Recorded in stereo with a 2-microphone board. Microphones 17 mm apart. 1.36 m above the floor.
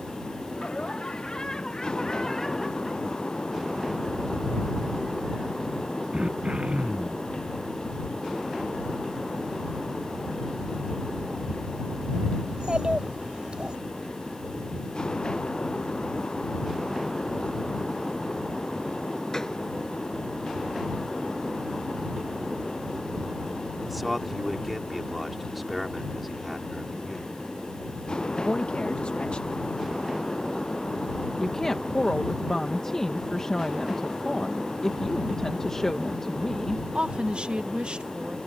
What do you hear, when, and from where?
0.5 s laughter: 65° left (ahead or behind); by 6.7 s 50° right (ahead or behind)
6.1 s throat clearing: 60° right (ahead or behind)
12.5 s a child speaking: 50° right (ahead or behind)
19.3 s a gunshot: 25° left (ahead or behind)
23.9 s a man speaking: centre (ahead or behind)
28.4 s a man speaking: 80° left
31.4 s a woman speaking: 30° left (ahead or behind)
37.0 s a woman speaking: 65° right (ahead or behind)